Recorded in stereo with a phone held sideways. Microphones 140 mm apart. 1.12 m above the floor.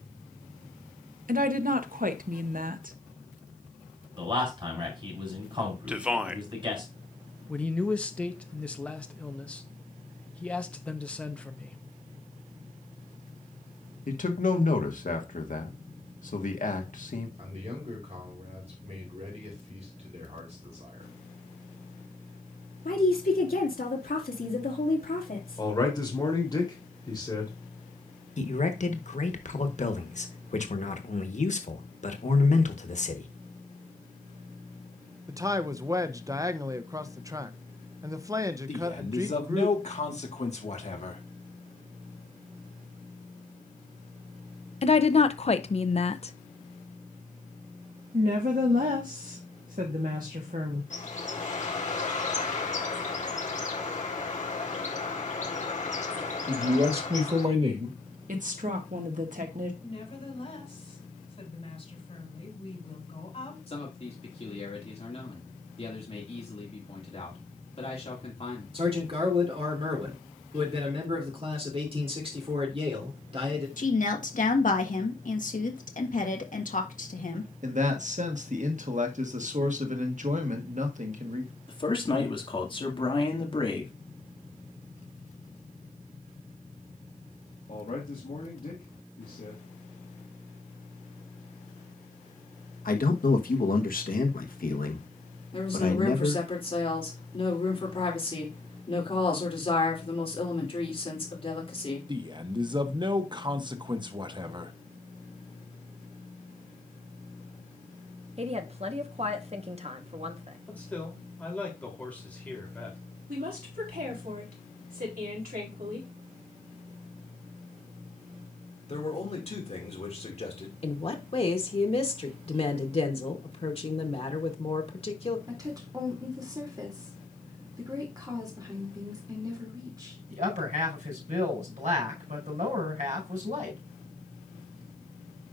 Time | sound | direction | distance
1.3 | a woman speaking | 70° right (ahead or behind) | 0.8 m
4.2 | a man speaking | 35° right (ahead or behind) | 4 m
5.9 | a man speaking | 10° right (ahead or behind) | 0.9 m
7.5 | a man speaking | 10° left (ahead or behind) | 0.8 m
14.1 | a man speaking | 65° left (ahead or behind) | 1.3 m
17.4 | a man speaking | 45° right (ahead or behind) | 4 m
22.9 | a woman speaking | 80° left | 2 m
25.6 | a man speaking | 30° left (ahead or behind) | 3.5 m
28.4 | a man speaking | 55° left (ahead or behind) | 1.2 m
35.3 | a man speaking | 25° right (ahead or behind) | 0.6 m
38.7 | a man speaking | 50° left (ahead or behind) | 1.6 m
44.8 | a woman speaking | 45° left (ahead or behind) | 0.6 m
48.1 | a woman speaking | 70° right (ahead or behind) | 1.4 m
50.9 | a bird | 55° left (ahead or behind) | 1.5 m
56.5 | a man speaking | 45° right (ahead or behind) | 1.7 m
58.3 | a woman speaking | 60° right (ahead or behind) | 1.6 m
59.8 | a woman speaking | 45° left (ahead or behind) | 6 m
63.7 | a man speaking | 45° left (ahead or behind) | 2.5 m
68.7 | a man speaking | 40° right (ahead or behind) | 3 m
73.8 | a woman speaking | 65° left (ahead or behind) | 1.5 m
77.6 | a man speaking | 55° right (ahead or behind) | 1.4 m
81.7 | a man speaking | 35° left (ahead or behind) | 2 m
87.7 | a man speaking | 65° left (ahead or behind) | 1.8 m
92.8 | a man speaking | 75° left (ahead or behind) | 1.2 m
95.5 | a woman speaking | 40° left (ahead or behind) | 3 m
102.1 | a man speaking | 30° right (ahead or behind) | 0.8 m
108.4 | a woman speaking | 45° right (ahead or behind) | 1.1 m
110.7 | a man speaking | 10° left (ahead or behind) | 3.5 m
113.3 | a woman speaking | 80° right | 3.5 m
118.9 | a man speaking | 45° left (ahead or behind) | 2 m
120.8 | a woman speaking | 45° left (ahead or behind) | 1.0 m
125.5 | a woman speaking | 25° right (ahead or behind) | 3 m
130.3 | a man speaking | 60° right (ahead or behind) | 5 m